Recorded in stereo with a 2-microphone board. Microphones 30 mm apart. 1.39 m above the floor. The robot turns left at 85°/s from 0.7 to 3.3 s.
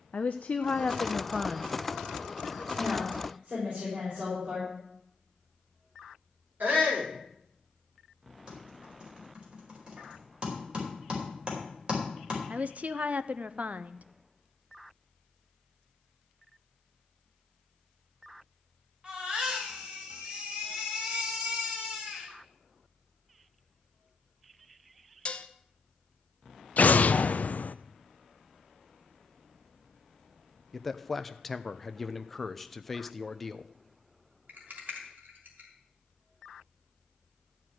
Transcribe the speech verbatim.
I was too high up in the pond. No, said Mister Dennis Oglethorpe. Hey! I was too high up and refined. Yet that flash of temper had given him courage to face the ordeal.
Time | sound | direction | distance
0.1 | a woman speaking | 55° left | 0.5 m
2.8 | a woman speaking | 100° right | 6 m
6.6 | a shout | 60° right (ahead or behind) | 4.5 m
8.5 | typing on a keyboard | 35° right (ahead or behind) | 4.5 m
12.5 | a woman speaking | 55° right (ahead or behind) | 0.6 m
19.0 | a baby crying | 35° right (ahead or behind) | 4.5 m
25.2 | dishes clattering | 35° left (ahead or behind) | 0.8 m
26.8 | an explosion | 60° left (ahead or behind) | 0.5 m
30.7 | a man speaking | 10° left (ahead or behind) | 0.7 m
34.5 | a rattle | 70° right (ahead or behind) | 3 m